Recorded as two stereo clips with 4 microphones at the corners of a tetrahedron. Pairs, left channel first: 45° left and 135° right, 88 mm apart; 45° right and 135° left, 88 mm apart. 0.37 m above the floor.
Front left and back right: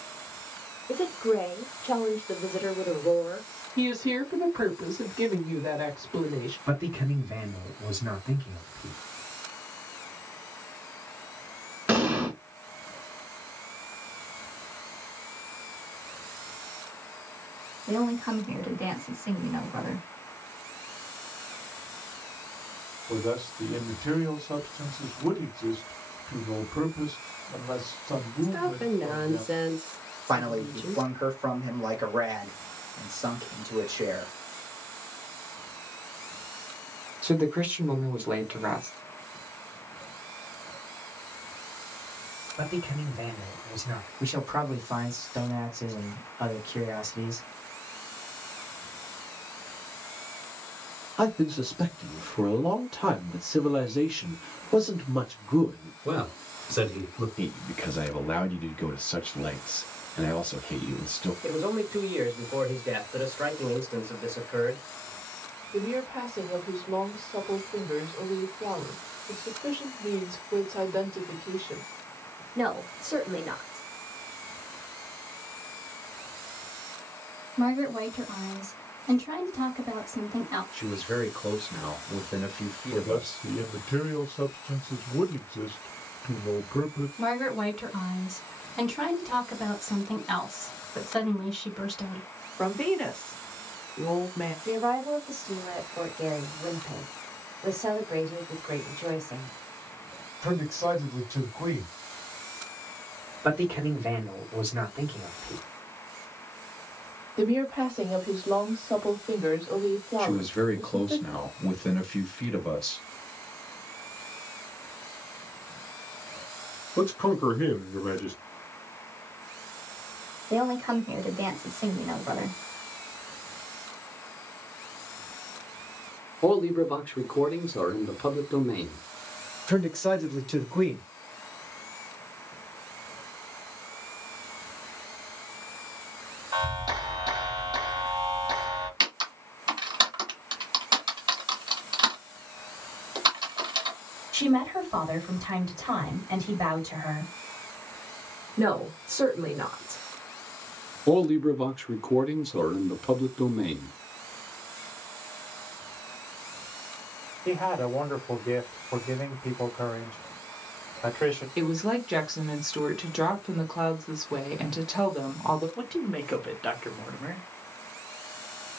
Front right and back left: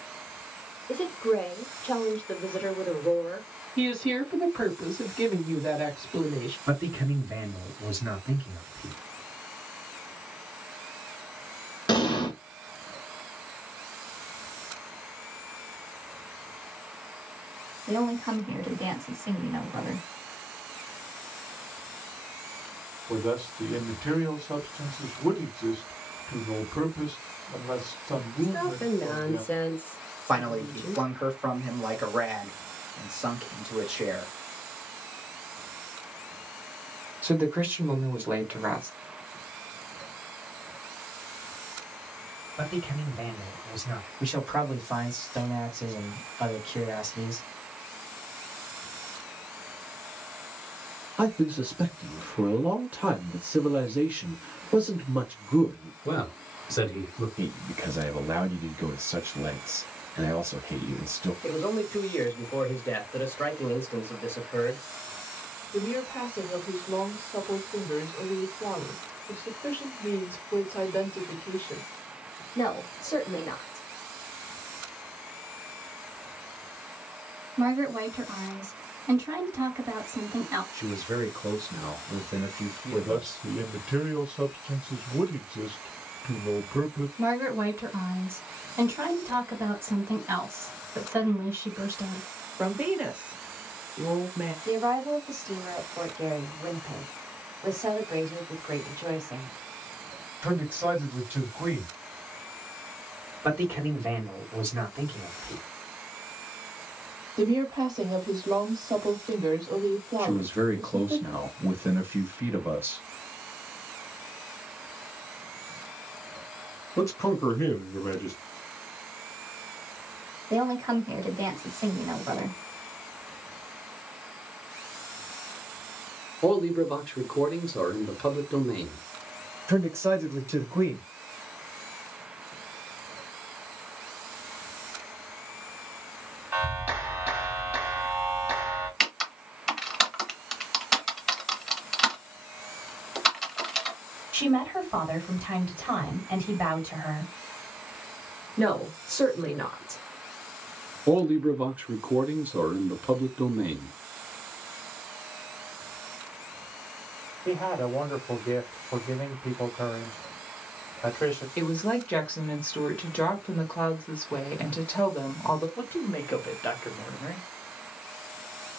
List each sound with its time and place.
0.9 s a woman speaking: 5° left, 0.9 m
3.8 s a woman speaking: 145° right, 1.4 m
6.7 s a man speaking: 175° right, 1.9 m
11.9 s an explosion: 65° right, 1.1 m
17.9 s a woman speaking: 175° left, 1.9 m
23.1 s a man speaking: 150° right, 1.9 m
28.4 s a woman speaking: 75° right, 0.8 m
30.3 s a man speaking: 150° right, 1.5 m
37.2 s a man speaking: 175° left, 1.1 m
42.6 s a man speaking: 140° right, 1.9 m
44.2 s a man speaking: 150° right, 1.5 m
51.2 s a man speaking: 145° left, 1.0 m
56.0 s a man speaking: 60° right, 1.7 m
57.4 s a man speaking: 110° left, 1.0 m
61.4 s a man speaking: 85° right, 1.2 m
65.7 s a woman speaking: 95° right, 1.5 m
72.5 s a woman speaking: 55° right, 1.2 m
77.6 s a woman speaking: 170° right, 1.8 m
80.7 s a man speaking: 130° left, 1.7 m
82.9 s a man speaking: 70° left, 0.8 m
87.2 s a woman speaking: 130° left, 1.5 m
92.6 s a woman speaking: 95° left, 0.8 m
94.7 s a woman speaking: 175° right, 1.8 m
100.4 s a man speaking: 165° right, 2 m
103.4 s a man speaking: 175° left, 1.5 m
107.4 s a woman speaking: 155° left, 1.6 m
110.2 s a man speaking: 120° left, 1.1 m
117.0 s a man speaking: 10° right, 1.4 m
120.5 s a woman speaking: straight behind, 1.4 m
126.4 s a man speaking: 15° left, 0.8 m
129.7 s a man speaking: 125° left, 1.0 m
136.5 s a clap: 160° right, 1.4 m
139.0 s typing on a keyboard: 130° right, 0.7 m
144.3 s a woman speaking: 165° right, 2 m
148.6 s a woman speaking: 125° right, 1.2 m
151.1 s a man speaking: 135° left, 0.8 m
157.4 s a man speaking: 15° right, 1.5 m
161.6 s a woman speaking: 60° right, 0.9 m
165.8 s a man speaking: 30° right, 0.9 m